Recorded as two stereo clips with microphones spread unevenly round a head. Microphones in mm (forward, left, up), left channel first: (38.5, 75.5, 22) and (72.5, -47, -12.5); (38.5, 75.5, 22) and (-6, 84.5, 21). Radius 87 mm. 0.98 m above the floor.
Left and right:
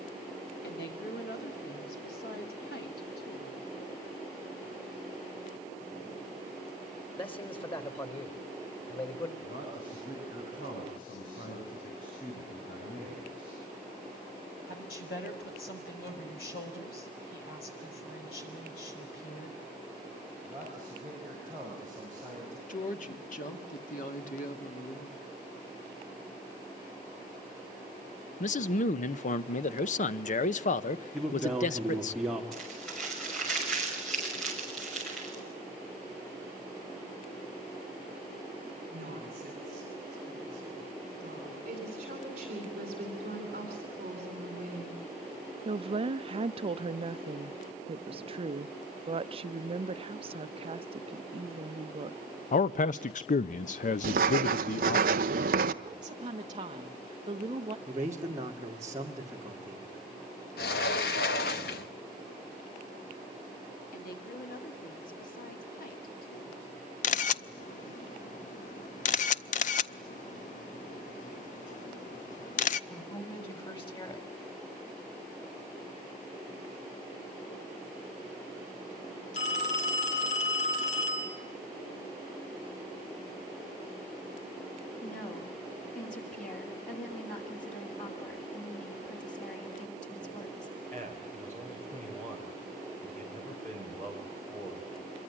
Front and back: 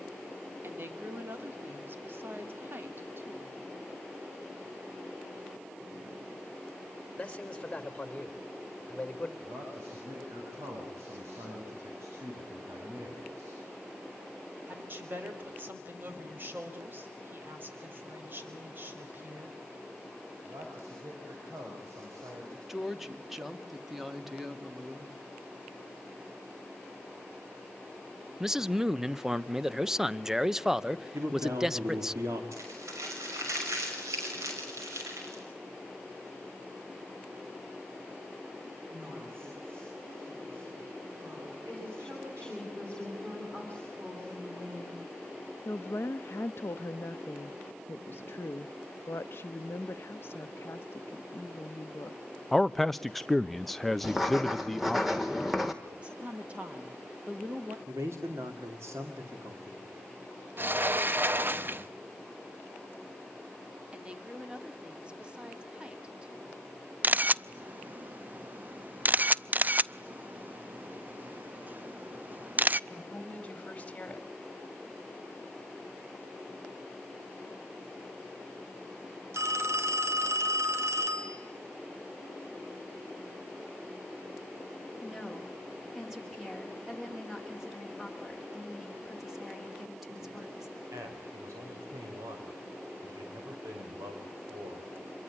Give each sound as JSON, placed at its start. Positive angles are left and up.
{"t": 0.6, "sound": "a woman speaking", "azimuth_deg": 135, "distance_m": 3.0}
{"t": 7.2, "sound": "a man speaking", "azimuth_deg": 55, "distance_m": 3.5}
{"t": 9.4, "sound": "a man speaking", "azimuth_deg": 150, "distance_m": 8.0}
{"t": 14.7, "sound": "a woman speaking", "azimuth_deg": 130, "distance_m": 5.5}
{"t": 20.4, "sound": "a man speaking", "azimuth_deg": -160, "distance_m": 5.5}
{"t": 22.7, "sound": "a woman speaking", "azimuth_deg": 85, "distance_m": 2.5}
{"t": 28.4, "sound": "a man speaking", "azimuth_deg": 95, "distance_m": 0.8}
{"t": 31.1, "sound": "a man speaking", "azimuth_deg": -160, "distance_m": 3.0}
{"t": 32.5, "sound": "crumpling", "azimuth_deg": -165, "distance_m": 6.0}
{"t": 38.9, "sound": "a woman speaking", "azimuth_deg": -125, "distance_m": 9.5}
{"t": 41.6, "sound": "a woman speaking", "azimuth_deg": -125, "distance_m": 10.0}
{"t": 45.6, "sound": "a woman speaking", "azimuth_deg": -55, "distance_m": 0.8}
{"t": 52.5, "sound": "a man speaking", "azimuth_deg": 75, "distance_m": 0.5}
{"t": 54.0, "sound": "writing", "azimuth_deg": -100, "distance_m": 0.8}
{"t": 55.8, "sound": "a woman speaking", "azimuth_deg": -125, "distance_m": 1.5}
{"t": 57.9, "sound": "a man speaking", "azimuth_deg": -145, "distance_m": 2.5}
{"t": 60.6, "sound": "a sliding door", "azimuth_deg": 130, "distance_m": 1.2}
{"t": 63.9, "sound": "a woman speaking", "azimuth_deg": 100, "distance_m": 2.5}
{"t": 67.0, "sound": "a camera shutter", "azimuth_deg": 115, "distance_m": 0.5}
{"t": 72.9, "sound": "a woman speaking", "azimuth_deg": 50, "distance_m": 3.5}
{"t": 79.3, "sound": "a phone ringing", "azimuth_deg": 160, "distance_m": 3.0}
{"t": 85.0, "sound": "a woman speaking", "azimuth_deg": 85, "distance_m": 7.5}
{"t": 90.9, "sound": "a man speaking", "azimuth_deg": -175, "distance_m": 5.5}